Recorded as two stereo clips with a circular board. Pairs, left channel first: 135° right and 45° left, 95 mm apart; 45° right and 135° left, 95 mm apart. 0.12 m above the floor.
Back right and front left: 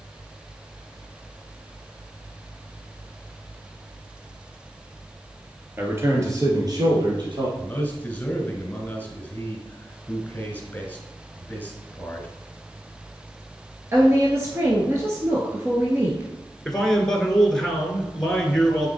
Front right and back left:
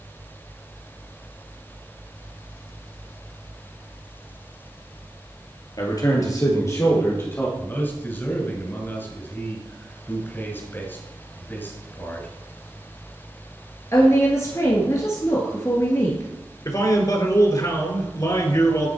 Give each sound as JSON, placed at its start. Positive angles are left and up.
{"t": 5.8, "sound": "a man speaking", "azimuth_deg": -15, "distance_m": 1.8}
{"t": 7.6, "sound": "a man speaking", "azimuth_deg": -85, "distance_m": 1.5}
{"t": 13.9, "sound": "a woman speaking", "azimuth_deg": 0, "distance_m": 1.5}
{"t": 16.6, "sound": "a man speaking", "azimuth_deg": -55, "distance_m": 1.5}